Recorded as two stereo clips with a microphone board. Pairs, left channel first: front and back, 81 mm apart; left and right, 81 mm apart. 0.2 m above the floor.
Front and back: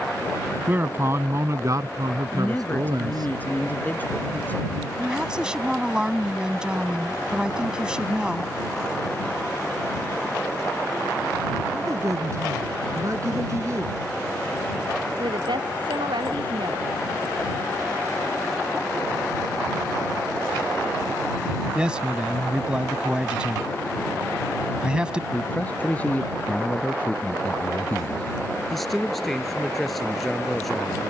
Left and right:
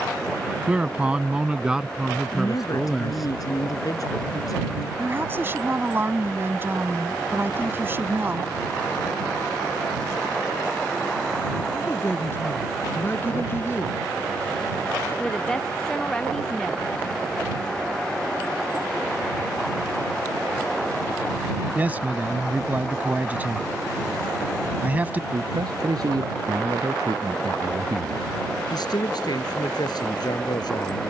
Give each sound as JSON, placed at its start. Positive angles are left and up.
{"t": 0.7, "sound": "a man speaking", "azimuth_deg": -145}
{"t": 2.3, "sound": "a woman speaking", "azimuth_deg": 65}
{"t": 5.0, "sound": "a woman speaking", "azimuth_deg": -110}
{"t": 11.7, "sound": "a man speaking", "azimuth_deg": 140}
{"t": 15.2, "sound": "a woman speaking", "azimuth_deg": 170}
{"t": 21.8, "sound": "a man speaking", "azimuth_deg": -120}
{"t": 25.3, "sound": "a man speaking", "azimuth_deg": -70}
{"t": 28.7, "sound": "a man speaking", "azimuth_deg": 90}